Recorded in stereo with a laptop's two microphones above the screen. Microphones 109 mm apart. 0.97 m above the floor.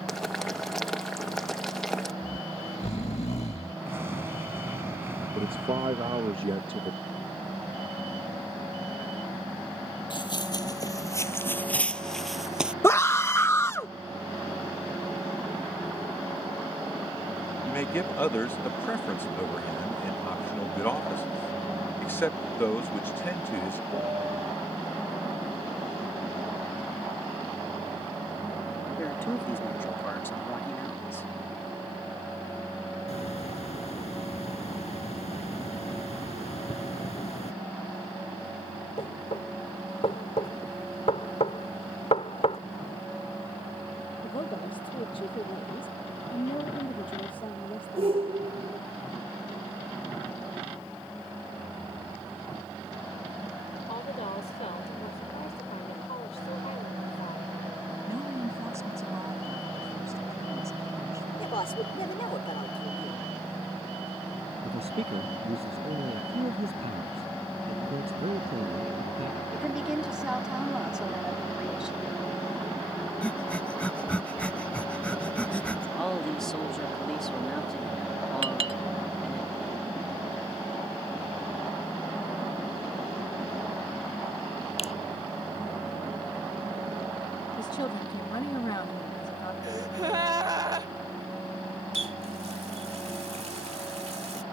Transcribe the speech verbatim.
But it's five hours yet to the... You may give others a preference over him in optional good offices, except those which tend to his... There are two of these natural parks on Rocky Mountains. The Hogarths take cheaper ways, and no individuals sign less than all the dolls felt and were surprised to find that Polish still island on fire. No reinforcements arrived. The boss would never know what got out to you. But the speaker uses only a few of his powers. It points very clearly at the back. You can begin to sell town lots on that appropriation. All of these soldier police were mounted on his children came running around him as a doctor.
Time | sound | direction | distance
0.1 | boiling | 5° left (ahead or behind) | ?
2.2 | snoring | 75° left (ahead or behind) | ?
3.9 | an explosion | 20° right (ahead or behind) | ?
5.3 | a man speaking | 55° right (ahead or behind) | ?
10.1 | running footsteps | 45° left (ahead or behind) | ?
12.8 | a scream | 25° left (ahead or behind) | ?
17.6 | a man speaking | 20° left (ahead or behind) | ?
23.9 | a piano | 35° right (ahead or behind) | ?
29.0 | a man speaking | 20° left (ahead or behind) | ?
33.1 | a hiss | 85° left | ?
39.0 | knocking | 70° left (ahead or behind) | ?
44.2 | a woman speaking | 50° left (ahead or behind) | ?
48.0 | a shout | 60° right (ahead or behind) | ?
53.9 | a woman speaking | 85° left | ?
58.1 | a woman speaking | 25° right (ahead or behind) | ?
61.4 | a woman speaking | 55° left (ahead or behind) | ?
64.6 | a man speaking | 70° right (ahead or behind) | ?
69.5 | a woman speaking | 10° right (ahead or behind) | ?
73.2 | breathing | 10° left (ahead or behind) | ?
76.0 | a man speaking | 5° left (ahead or behind) | ?
78.4 | a clink | 55° right (ahead or behind) | ?
84.8 | dripping | 70° left (ahead or behind) | ?
87.6 | a woman speaking | 40° left (ahead or behind) | ?
89.6 | a gasp | 35° right (ahead or behind) | ?
91.9 | a running tap | 75° right (ahead or behind) | ?